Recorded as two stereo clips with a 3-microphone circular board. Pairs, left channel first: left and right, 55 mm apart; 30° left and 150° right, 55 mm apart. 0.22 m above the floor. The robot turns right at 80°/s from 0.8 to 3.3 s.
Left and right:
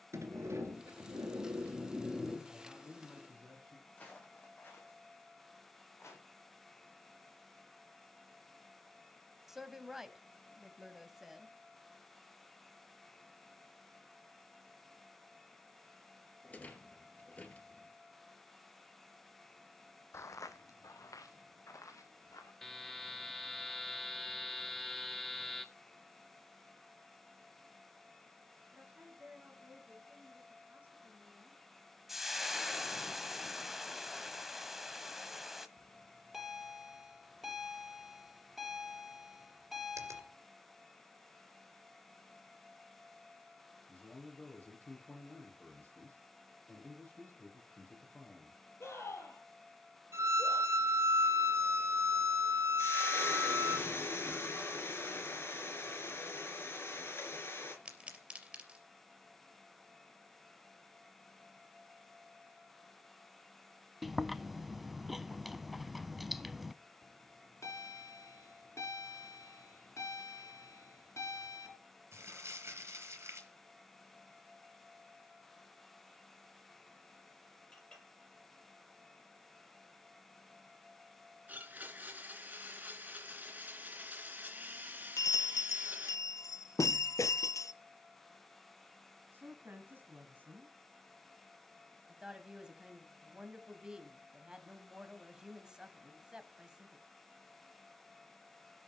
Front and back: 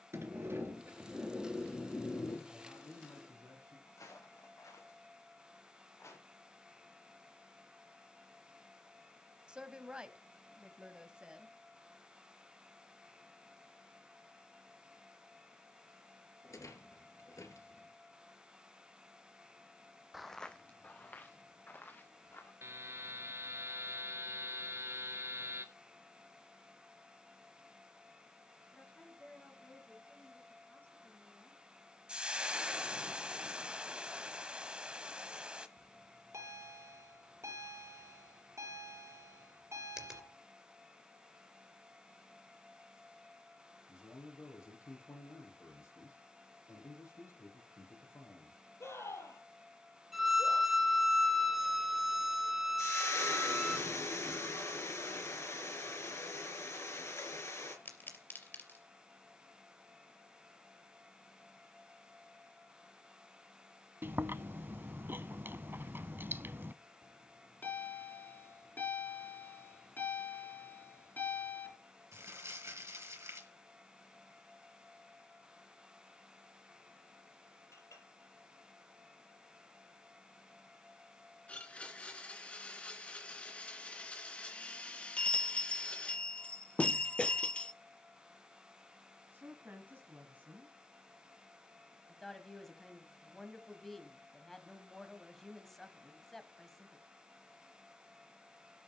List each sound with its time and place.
0.1 s a sliding door: 120° right, 3 m; by 2.4 s 5° left, 3 m
2.5 s a man speaking: 10° right, 7.5 m; by 3.8 s 55° left, 7.5 m
3.9 s footsteps: 25° left, 6 m; by 6.2 s 60° left, 6 m
9.5 s a woman speaking: 160° right, 1.0 m
16.4 s a rattle: 30° left, 2 m
20.1 s footsteps: 125° left, 0.7 m; by 22.5 s 75° left, 3.5 m
22.6 s a buzzer: 175° left, 1.2 m
28.7 s a woman speaking: 30° right, 2.5 m
32.1 s frying: 165° right, 1.2 m
35.8 s a bell: 175° right, 4.5 m
40.0 s a finger snap: 75° right, 3 m
43.9 s a man speaking: 35° left, 7 m
48.8 s a scream: 55° left, 5 m
50.1 s a violin: 65° right, 1.2 m
52.8 s frying: 45° left, 4 m
57.9 s a pop: 20° right, 3.5 m
64.0 s chewing: 175° right, 0.5 m
67.0 s a bell: 80° left, 3.5 m
72.1 s crumpling: 125° right, 5 m
77.7 s a clink: 15° left, 4 m
81.5 s a blender: 35° right, 3 m
85.2 s a bell: 95° left, 0.7 m
89.3 s a woman speaking: 120° right, 1.4 m
92.1 s a woman speaking: 50° right, 1.1 m